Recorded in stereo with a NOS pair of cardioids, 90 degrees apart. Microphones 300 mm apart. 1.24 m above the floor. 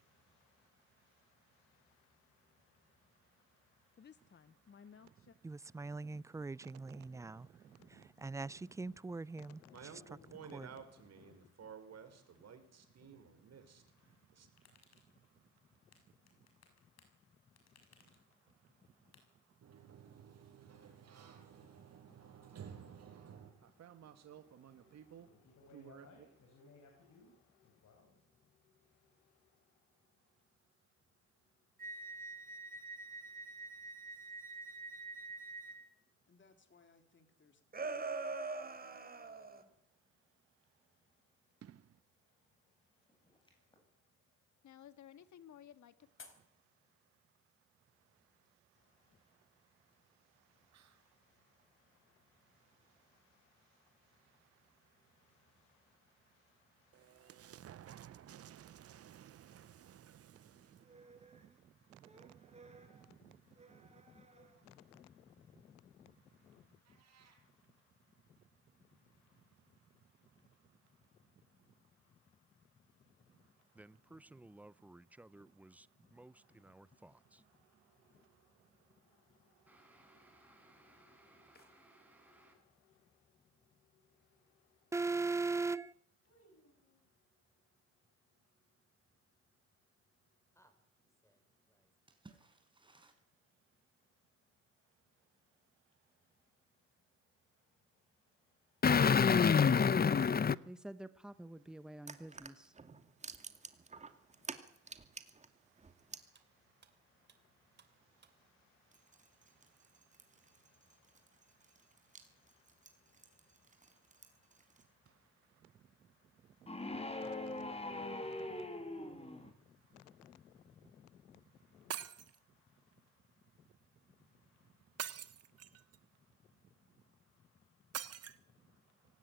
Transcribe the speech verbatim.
This time, my mouth shut. He was smiling encouragingly now, and as she came toward him, my she struck the chord. My uncle pointed out to me in the far west a light steam of mist. I found myself among a people who were. And that's why I think there's. Now, is there anything more you'd like to? Then personal love for each other was most in our thoughts. They said their papa would be away on business.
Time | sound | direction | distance
4.0 | a woman speaking | 35° left | 0.6 m
5.4 | a woman speaking | 10° right | 0.5 m
9.7 | a man speaking | 55° right | 5.5 m
14.6 | tapping | 60° left | 6.5 m
19.6 | a sliding door | 55° right | 6.5 m
23.6 | a man speaking | 60° right | 1.8 m
25.3 | a man speaking | 60° left | 7 m
31.8 | a flute | 30° right | 5 m
36.3 | a woman speaking | 40° left | 4 m
37.7 | a shout | 30° right | 5.5 m
41.6 | an explosion | 55° right | 1.1 m
43.1 | a pop | 15° left | 10 m
44.6 | a woman speaking | 70° left | 1.9 m
46.2 | a pop | 40° left | 4 m
50.7 | whispering | 65° right | 2 m
56.9 | an explosion | 50° right | 0.8 m
60.6 | a squeak | 20° right | 4.5 m
66.8 | a cat meowing | 60° right | 6.5 m
73.7 | a man speaking | 5° right | 0.7 m
79.7 | boiling | 5° right | 7 m
81.5 | a drawer | 30° left | 6 m
84.9 | an alarm | 10° right | 0.5 m
86.2 | a child speaking | 50° left | 9 m
90.5 | a woman speaking | 10° left | 6.5 m
92.1 | a splash | 15° right | 5 m
98.8 | a drill | 30° left | 0.7 m
100.7 | a woman speaking | straight ahead | 1.0 m
102.1 | crushing | 20° right | 2.5 m
106.3 | cutlery clinking | 35° right | 3 m
108.9 | dripping | 25° right | 5.5 m
115.0 | a gunshot | 50° right | 3.5 m
116.7 | a scream | 20° left | 2.5 m
121.9 | breaking glass | 55° right | 1.5 m